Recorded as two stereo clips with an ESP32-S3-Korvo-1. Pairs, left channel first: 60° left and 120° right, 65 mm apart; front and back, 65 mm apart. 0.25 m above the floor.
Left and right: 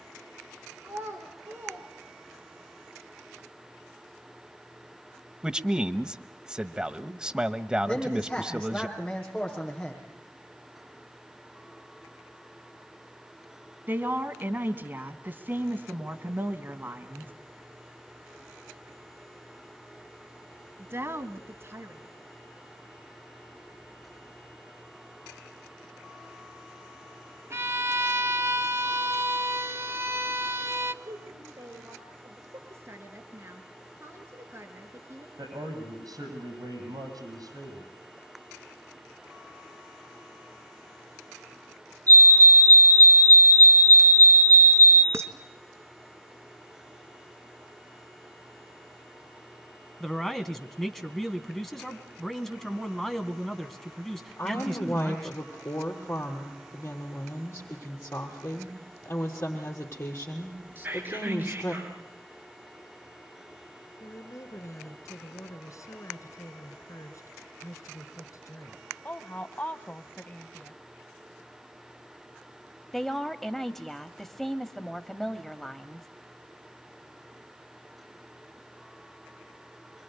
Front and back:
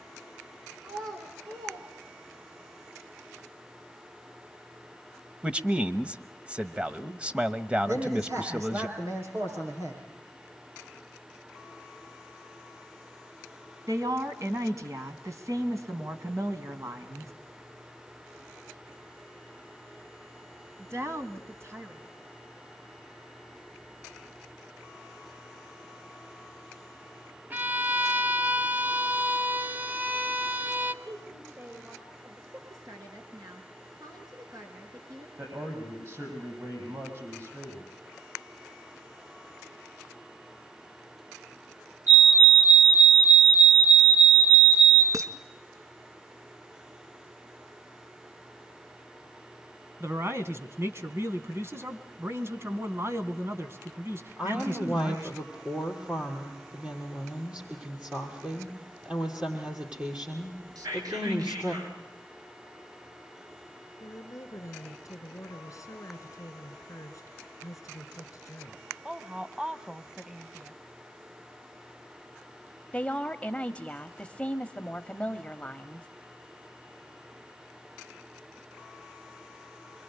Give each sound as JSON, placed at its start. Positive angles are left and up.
{"t": 0.8, "sound": "a child speaking", "azimuth_deg": -170, "distance_m": 5.0}
{"t": 5.4, "sound": "a man speaking", "azimuth_deg": -170, "distance_m": 0.9}
{"t": 7.9, "sound": "a man speaking", "azimuth_deg": 135, "distance_m": 9.0}
{"t": 13.9, "sound": "a woman speaking", "azimuth_deg": -170, "distance_m": 2.5}
{"t": 20.8, "sound": "a woman speaking", "azimuth_deg": -155, "distance_m": 2.0}
{"t": 27.5, "sound": "a violin", "azimuth_deg": -130, "distance_m": 0.8}
{"t": 31.0, "sound": "a woman speaking", "azimuth_deg": -135, "distance_m": 5.0}
{"t": 32.7, "sound": "a woman speaking", "azimuth_deg": -170, "distance_m": 3.5}
{"t": 35.4, "sound": "a man speaking", "azimuth_deg": -140, "distance_m": 8.5}
{"t": 42.1, "sound": "a fire alarm", "azimuth_deg": -135, "distance_m": 4.5}
{"t": 45.1, "sound": "dishes clattering", "azimuth_deg": -160, "distance_m": 1.9}
{"t": 50.0, "sound": "a man speaking", "azimuth_deg": 145, "distance_m": 1.8}
{"t": 54.4, "sound": "a woman speaking", "azimuth_deg": 110, "distance_m": 6.0}
{"t": 60.8, "sound": "whispering", "azimuth_deg": 180, "distance_m": 4.5}
{"t": 64.0, "sound": "a woman speaking", "azimuth_deg": 35, "distance_m": 3.5}
{"t": 69.0, "sound": "a woman speaking", "azimuth_deg": 105, "distance_m": 1.2}
{"t": 72.9, "sound": "a woman speaking", "azimuth_deg": -15, "distance_m": 1.0}